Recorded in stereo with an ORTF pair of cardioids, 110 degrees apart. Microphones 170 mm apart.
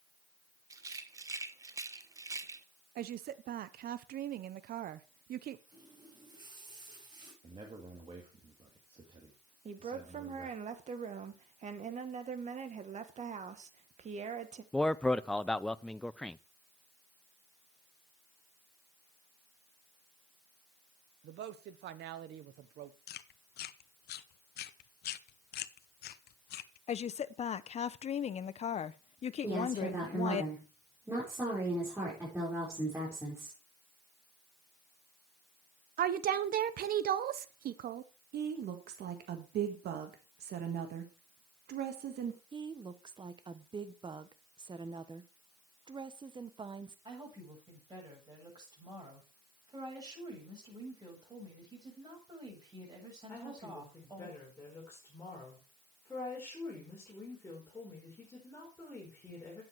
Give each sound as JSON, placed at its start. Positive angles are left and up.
{"t": 0.7, "sound": "a rattle", "azimuth_deg": -20, "distance_m": 1.1}
{"t": 3.0, "sound": "a woman speaking", "azimuth_deg": -55, "distance_m": 0.7}
{"t": 5.7, "sound": "a running tap", "azimuth_deg": -25, "distance_m": 5.5}
{"t": 7.4, "sound": "a man speaking", "azimuth_deg": -30, "distance_m": 2.5}
{"t": 9.7, "sound": "a woman speaking", "azimuth_deg": -40, "distance_m": 1.7}
{"t": 14.7, "sound": "a man speaking", "azimuth_deg": 5, "distance_m": 0.5}
{"t": 21.2, "sound": "a man speaking", "azimuth_deg": -70, "distance_m": 1.2}
{"t": 23.1, "sound": "chewing", "azimuth_deg": 65, "distance_m": 0.8}
{"t": 26.9, "sound": "a woman speaking", "azimuth_deg": 40, "distance_m": 0.7}
{"t": 29.4, "sound": "a woman speaking", "azimuth_deg": -15, "distance_m": 5.0}
{"t": 36.0, "sound": "a woman speaking", "azimuth_deg": -55, "distance_m": 0.8}
{"t": 38.3, "sound": "a woman speaking", "azimuth_deg": -65, "distance_m": 1.7}
{"t": 42.5, "sound": "a woman speaking", "azimuth_deg": -25, "distance_m": 1.1}
{"t": 47.0, "sound": "a woman speaking", "azimuth_deg": -25, "distance_m": 7.5}
{"t": 53.3, "sound": "a woman speaking", "azimuth_deg": 15, "distance_m": 5.5}